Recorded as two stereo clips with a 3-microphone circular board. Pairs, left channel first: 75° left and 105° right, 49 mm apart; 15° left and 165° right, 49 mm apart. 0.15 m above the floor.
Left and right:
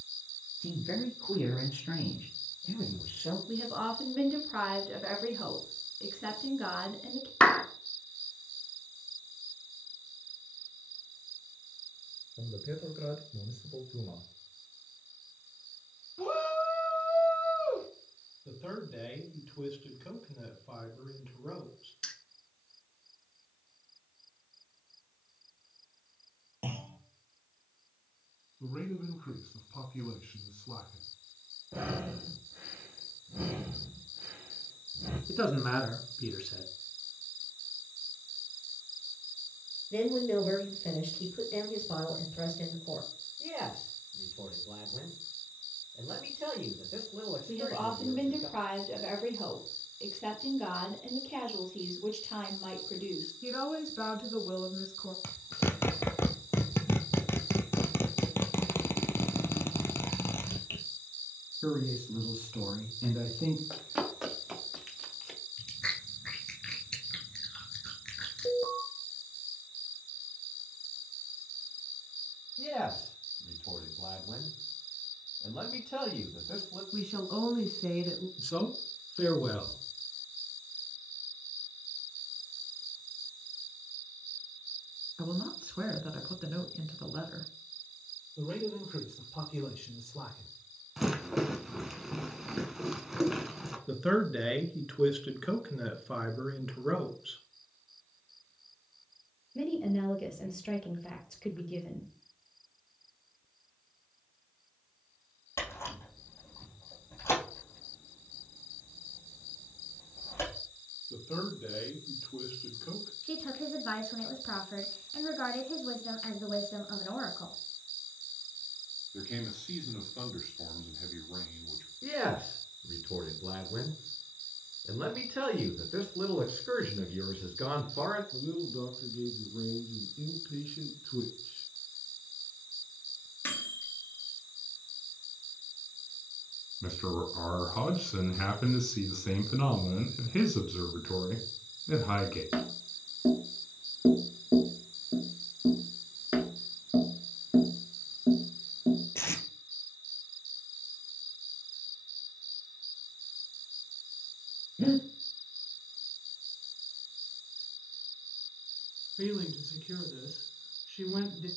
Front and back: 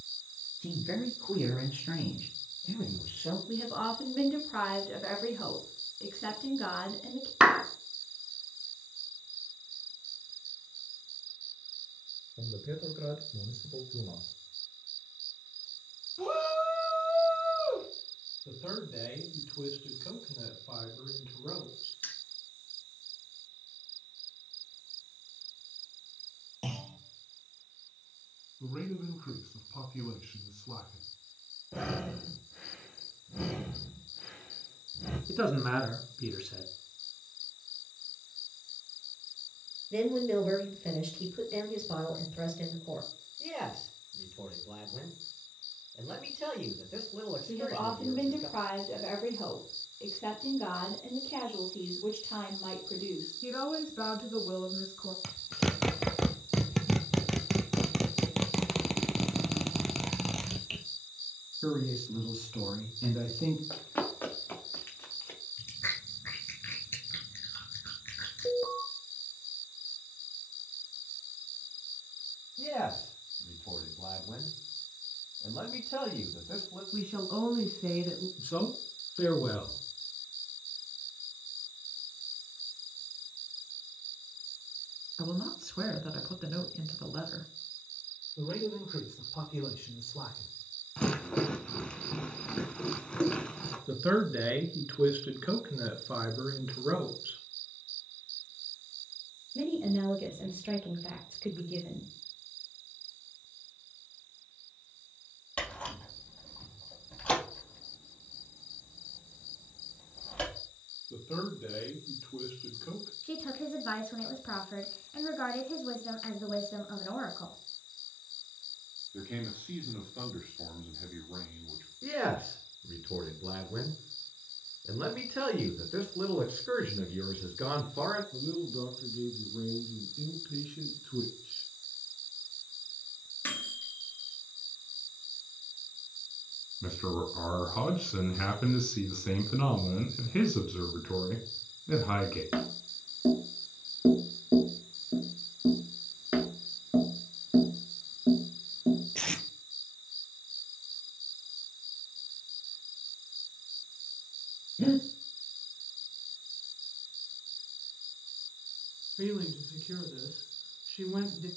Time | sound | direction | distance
0.6 | a man speaking | 80° left | 2 m
3.5 | a woman speaking | 45° right | 2 m
7.4 | a clap | 130° left | 1.4 m
12.4 | a man speaking | 170° right | 2 m
16.2 | a shout | 75° left | 1.4 m
18.4 | a man speaking | 5° right | 4.5 m
22.0 | keys jangling | 10° left | 1.1 m
26.6 | a clunk | 70° right | 1.4 m
28.6 | a man speaking | 75° left | 1.8 m
31.7 | breathing | 65° right | 1.7 m
35.3 | a man speaking | 135° left | 1.2 m
39.9 | a woman speaking | 125° left | 2.5 m
43.4 | a man speaking | 75° right | 3 m
47.5 | a woman speaking | 10° right | 4 m
53.4 | a woman speaking | straight ahead | 1.2 m
55.2 | a zipper | 100° left | 0.6 m
61.6 | a man speaking | 110° right | 1.9 m
63.7 | running footsteps | 35° right | 3 m
65.6 | chewing | straight ahead | 2 m
68.5 | an alarm | 80° left | 1.5 m
72.6 | a man speaking | 5° left | 4 m
76.9 | a woman speaking | 165° right | 1.6 m
78.4 | a man speaking | straight ahead | 1.7 m
85.2 | a woman speaking | 95° right | 1.4 m
88.4 | a man speaking | 5° right | 4.5 m
91.0 | a rattle | 25° right | 1.3 m
93.9 | a man speaking | 175° left | 1.5 m
99.5 | a woman speaking | 150° left | 2.5 m
105.6 | a camera shutter | 75° left | 3 m
111.1 | a man speaking | 40° left | 3 m
113.2 | a woman speaking | 30° left | 1.6 m
119.1 | a man speaking | 160° left | 2.5 m
122.0 | a man speaking | 140° right | 2.0 m
128.3 | a man speaking | 120° left | 1.6 m
133.4 | a microwave | 45° left | 1.7 m
136.8 | a man speaking | 5° left | 1.2 m
142.5 | tapping | 140° right | 1.6 m
149.2 | tape being pulled | 85° left | 1.1 m
154.8 | breathing | 55° right | 3 m
159.2 | a woman speaking | 165° left | 2.0 m